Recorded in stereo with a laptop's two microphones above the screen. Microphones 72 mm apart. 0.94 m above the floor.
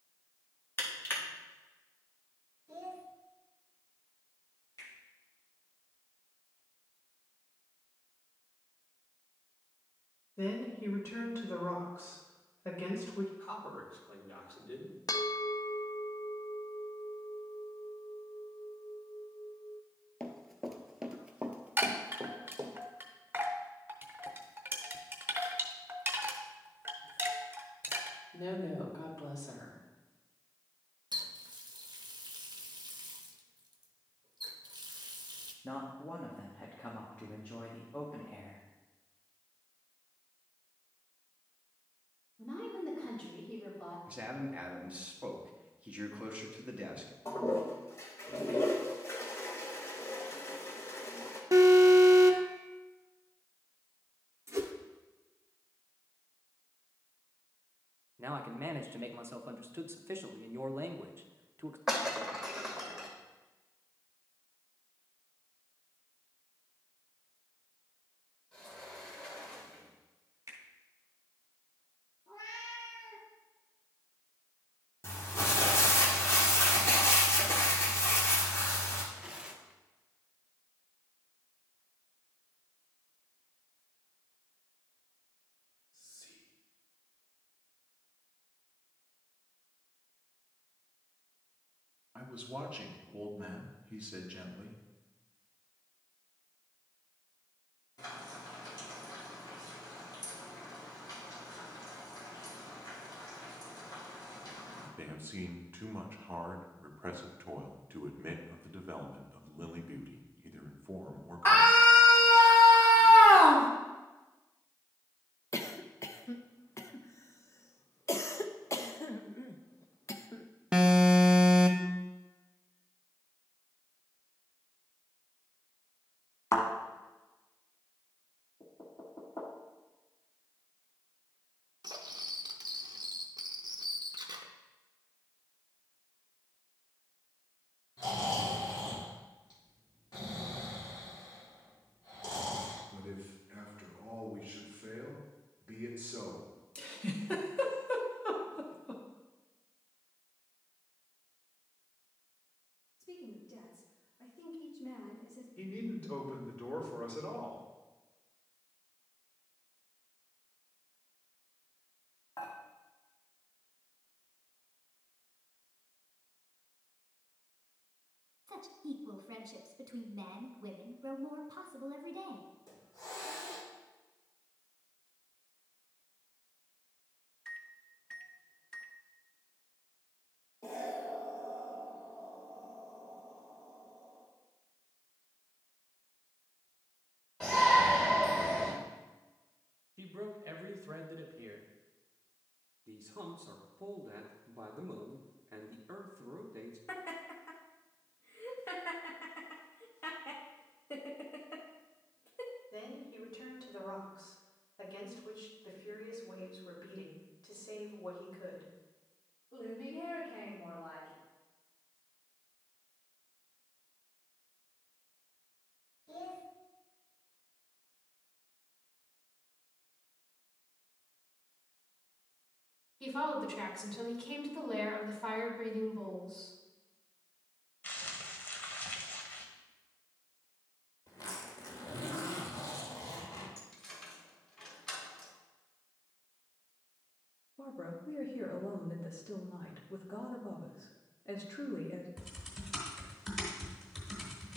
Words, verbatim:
Then he returned to the rocks, against which copper, exclaimed Oxenden. No, no, God bless her. Not one of them had come up to enjoy the open air. When I'm in the country, he replied. As Adam Adams spoke, he drew closer to the desk. Now I can manage to make myself understood sufficiently in your language to ex- I was watching, old man, he said gently. They have seen too much hard, repressive toil to admit of the development of lily beauty, either in form or color. So. Speaking of debts, I think each man is his... He needn't open the door for us at all. Such equal friendships between men, women grow more possible every day. He broke every thread that appeared. These humps are pulled at by the moon, and the earth rotates. Then he returned to the rocks, against which the furious waves were beating, to save what he could. Looming hurricane, more like it. He followed the tracks until he came to the lair of the fire-breathing bulls. Barbara, we are here alone in the still night, with God above us, as truly as...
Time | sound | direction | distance
0.8 | crushing | 35° left (ahead or behind) | 1.8 m
2.7 | a child speaking | 40° right (ahead or behind) | 1.6 m
4.8 | a finger snap | 55° left (ahead or behind) | 3 m
10.4 | a woman speaking | 35° left (ahead or behind) | 1.3 m
13.4 | a man speaking | 30° left (ahead or behind) | 3 m
15.1 | a bell | 60° left (ahead or behind) | 0.6 m
20.2 | running footsteps | 10° left (ahead or behind) | 0.9 m
21.8 | a chime | 30° right (ahead or behind) | 0.8 m
28.3 | a woman speaking | 60° left (ahead or behind) | 2.5 m
31.1 | a running tap | 80° right | 0.7 m
35.6 | a man speaking | 30° left (ahead or behind) | 1.2 m
42.4 | a woman speaking | 20° left (ahead or behind) | 2 m
44.1 | a man speaking | 15° right (ahead or behind) | 1.4 m
47.2 | a toilet flushing | 40° left (ahead or behind) | 0.9 m
51.5 | an alarm | 45° right (ahead or behind) | 0.7 m
54.5 | a whoosh | 40° right (ahead or behind) | 0.6 m
58.2 | a man speaking | 35° right (ahead or behind) | 0.5 m
61.9 | breaking glass | centre (ahead or behind) | 2.5 m
68.5 | a sliding door | 20° left (ahead or behind) | 2.5 m
70.5 | a finger snap | 40° right (ahead or behind) | 1.9 m
72.3 | a cat meowing | 65° left (ahead or behind) | 2 m
75.0 | crumpling | 40° left (ahead or behind) | 1.5 m
79.1 | tearing paper | 15° right (ahead or behind) | 0.6 m
85.9 | whispering | 75° left (ahead or behind) | 3 m
92.2 | a man speaking | 15° right (ahead or behind) | 1.5 m
98.0 | frying | 65° left (ahead or behind) | 2.5 m
105.0 | a man speaking | 30° right (ahead or behind) | 1.0 m
111.5 | a scream | 35° left (ahead or behind) | 2 m
115.5 | a cough | 45° left (ahead or behind) | 0.7 m
120.7 | an alarm | 10° right (ahead or behind) | 0.6 m
126.5 | a thud | 45° left (ahead or behind) | 1.2 m
128.6 | knocking | 45° left (ahead or behind) | 0.9 m
131.8 | cutlery clinking | 70° right (ahead or behind) | 0.7 m
138.0 | snoring | 70° left (ahead or behind) | 2.5 m
142.9 | a man speaking | 25° right (ahead or behind) | 2 m
146.8 | a giggle | 15° left (ahead or behind) | 1.0 m
153.0 | a woman speaking | 50° left (ahead or behind) | 2.5 m
155.6 | a man speaking | 25° left (ahead or behind) | 3 m
162.4 | dishes clattering | 55° left (ahead or behind) | 1.3 m
168.5 | a woman speaking | 60° right (ahead or behind) | 1.3 m
172.7 | a hiss | 65° left (ahead or behind) | 3 m
177.4 | a microwave | 10° left (ahead or behind) | 0.5 m
180.6 | an explosion | 50° left (ahead or behind) | 1.3 m
187.4 | a shout | 5° left (ahead or behind) | 1.1 m
190.0 | a man speaking | 45° right (ahead or behind) | 0.8 m
192.9 | a man speaking | 35° right (ahead or behind) | 0.7 m
196.9 | laughter | 30° left (ahead or behind) | 0.8 m
202.7 | a woman speaking | 80° left | 2 m
209.5 | a woman speaking | 70° left (ahead or behind) | 2.5 m
216.1 | a child speaking | 80° left | 2.5 m
223.0 | a woman speaking | 10° left (ahead or behind) | 3 m
227.8 | crumpling | 30° left (ahead or behind) | 1.0 m
231.1 | a zipper | 65° left (ahead or behind) | 1.3 m
233.7 | keys jangling | 15° left (ahead or behind) | 3 m
237.6 | a woman speaking | 45° left (ahead or behind) | 1.6 m
242.2 | typing on a keyboard | centre (ahead or behind) | 1.1 m